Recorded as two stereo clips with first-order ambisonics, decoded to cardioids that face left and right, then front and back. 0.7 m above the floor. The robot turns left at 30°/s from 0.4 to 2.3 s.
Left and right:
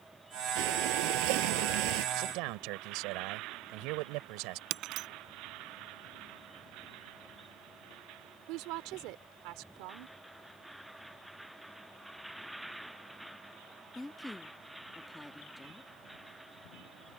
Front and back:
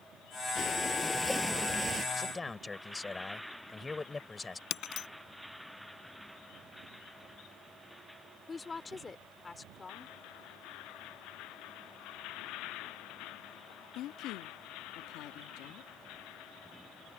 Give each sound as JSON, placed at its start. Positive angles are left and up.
{"t": 0.6, "sound": "breathing", "azimuth_deg": -65}
{"t": 2.1, "sound": "a man speaking", "azimuth_deg": -75}
{"t": 4.7, "sound": "breaking glass", "azimuth_deg": -50}
{"t": 8.5, "sound": "a woman speaking", "azimuth_deg": -75}
{"t": 13.9, "sound": "a woman speaking", "azimuth_deg": 10}